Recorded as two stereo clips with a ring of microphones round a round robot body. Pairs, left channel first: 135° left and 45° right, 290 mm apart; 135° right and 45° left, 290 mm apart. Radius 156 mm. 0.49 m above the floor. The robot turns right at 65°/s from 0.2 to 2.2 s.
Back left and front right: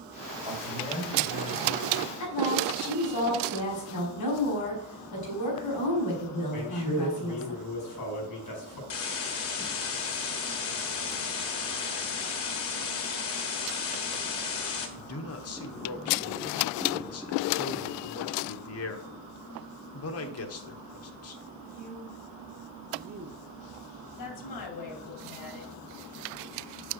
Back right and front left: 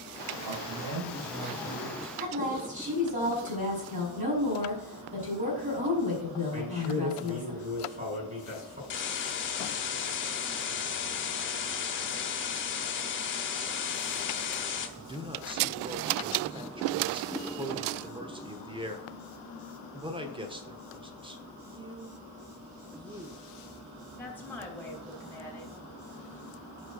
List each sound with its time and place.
0.5 s a man speaking: 30° left, 2.5 m; by 2.1 s 135° left, 2.5 m
2.2 s a woman speaking: 110° left, 5 m
6.5 s a man speaking: 110° left, 5 m
8.9 s a hiss: 175° left, 1.5 m
15.0 s a man speaking: 115° left, 1.4 m
21.6 s a woman speaking: 15° right, 1.0 m
24.2 s a woman speaking: 140° left, 2.5 m